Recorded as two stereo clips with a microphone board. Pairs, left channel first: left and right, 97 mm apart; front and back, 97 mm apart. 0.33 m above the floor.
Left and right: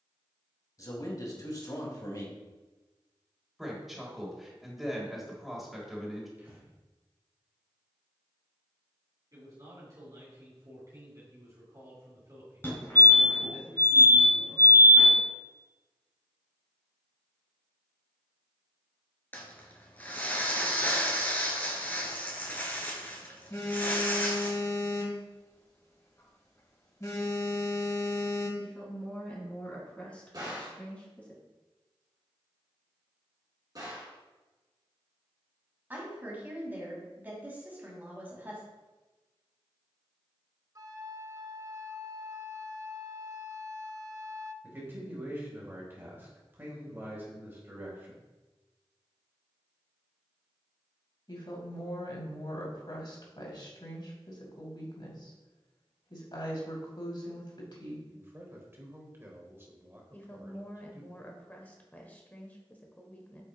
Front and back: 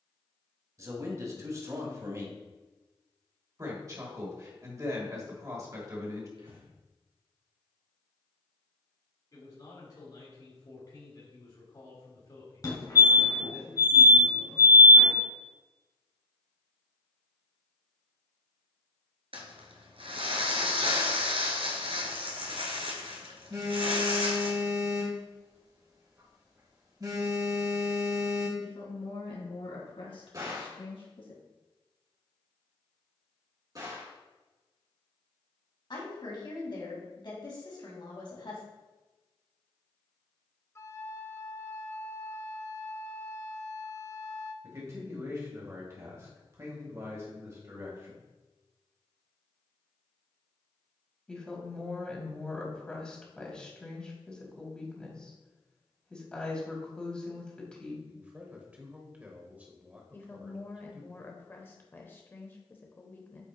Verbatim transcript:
The wind is too strong for me. Frank chuckled, and then, as the prospect of an It was not until nineteen fourteen that he was recalled from the Philippines. Th- He felt more and more oppressed by the strange visit. I have heard here and there that this sister in law was a hussy. The continuation of our task plainly lies in this direction. He felt more and more oppressed by a strange physical weakness. His eyes were closing with fatigue. In front of two hotels, a block He felt apart, more and two more oppressed by a strange physical weakness.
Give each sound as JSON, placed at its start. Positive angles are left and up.
{"t": 0.8, "sound": "a man speaking", "azimuth_deg": 130, "distance_m": 1.9}
{"t": 3.6, "sound": "a woman speaking", "azimuth_deg": -175, "distance_m": 1.7}
{"t": 6.4, "sound": "breathing", "azimuth_deg": -155, "distance_m": 3.0}
{"t": 9.3, "sound": "a man speaking", "azimuth_deg": -45, "distance_m": 3.5}
{"t": 12.6, "sound": "a fire alarm", "azimuth_deg": 30, "distance_m": 3.0}
{"t": 19.3, "sound": "crumpling", "azimuth_deg": 160, "distance_m": 1.5}
{"t": 23.5, "sound": "a phone buzzing", "azimuth_deg": 140, "distance_m": 1.6}
{"t": 28.6, "sound": "a woman speaking", "azimuth_deg": 15, "distance_m": 2.5}
{"t": 30.3, "sound": "a gunshot", "azimuth_deg": -135, "distance_m": 3.0}
{"t": 35.9, "sound": "a woman speaking", "azimuth_deg": -20, "distance_m": 2.5}
{"t": 40.8, "sound": "a flute", "azimuth_deg": -50, "distance_m": 0.5}
{"t": 44.6, "sound": "a man speaking", "azimuth_deg": -145, "distance_m": 1.8}
{"t": 51.3, "sound": "a woman speaking", "azimuth_deg": 80, "distance_m": 2.0}
{"t": 58.1, "sound": "a man speaking", "azimuth_deg": -120, "distance_m": 1.2}
{"t": 60.1, "sound": "a woman speaking", "azimuth_deg": 35, "distance_m": 0.9}